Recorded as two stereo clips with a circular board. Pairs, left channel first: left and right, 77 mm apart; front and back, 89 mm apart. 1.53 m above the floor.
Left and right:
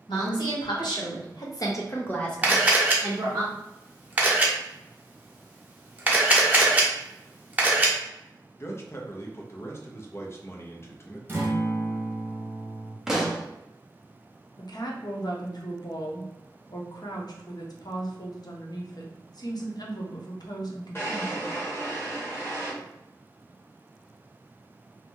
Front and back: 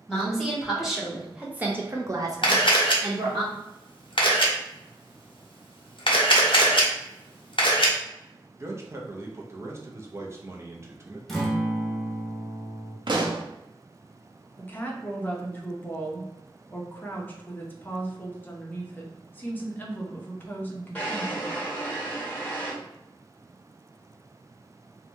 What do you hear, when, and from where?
0.1 s a woman speaking: 85° left, 1.6 m; by 3.4 s 135° right, 0.9 m
2.4 s a camera shutter: 20° right, 0.6 m
8.6 s a man speaking: 130° left, 0.6 m
11.3 s a guitar: 90° right, 0.8 m
13.1 s a pop: 175° right, 0.5 m
14.6 s a woman speaking: 70° left, 0.6 m
20.9 s a drawer: 60° left, 1.1 m